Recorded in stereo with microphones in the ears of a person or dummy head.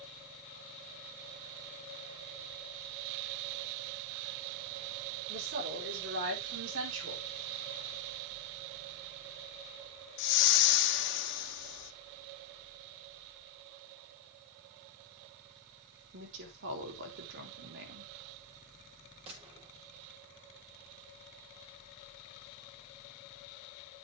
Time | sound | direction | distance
5.3 | a woman speaking | 55° right (ahead or behind) | 5 m
10.2 | a whoosh | 65° left (ahead or behind) | 1.4 m
16.1 | a woman speaking | 65° right (ahead or behind) | 4 m
19.3 | a gunshot | 30° right (ahead or behind) | 5 m